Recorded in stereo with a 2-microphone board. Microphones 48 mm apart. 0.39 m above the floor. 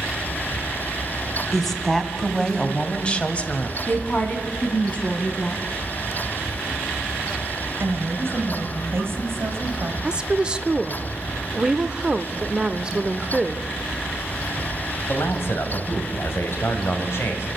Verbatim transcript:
Is that the way a woman shows her? They parted the mutual regret. And the ladies and gentlemen place themselves in front. As for the school, we will hope that matters will improve. The lad set up a movie as they started on the chase.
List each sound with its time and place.
1.5 s a woman speaking: centre (ahead or behind), 2.5 m; by 3.8 s 30° left (ahead or behind), 1.7 m
3.9 s a woman speaking: 30° left (ahead or behind), 2.5 m
7.8 s a woman speaking: 55° right (ahead or behind), 2.5 m
10.0 s a woman speaking: 20° right (ahead or behind), 0.8 m
15.1 s a man speaking: 55° left (ahead or behind), 2.5 m